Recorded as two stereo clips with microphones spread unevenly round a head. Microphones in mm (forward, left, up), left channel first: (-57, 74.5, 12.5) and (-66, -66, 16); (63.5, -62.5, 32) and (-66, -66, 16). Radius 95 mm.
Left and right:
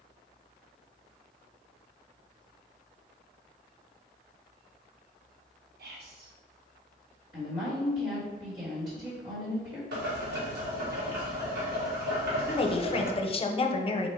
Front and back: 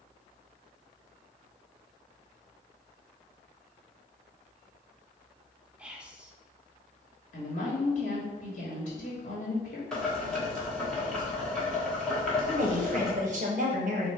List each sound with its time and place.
5.8 s whispering: 95° right, 1.0 m
7.3 s a woman speaking: 35° right, 1.0 m
9.9 s boiling: 85° right, 1.5 m
12.5 s a woman speaking: 140° left, 0.6 m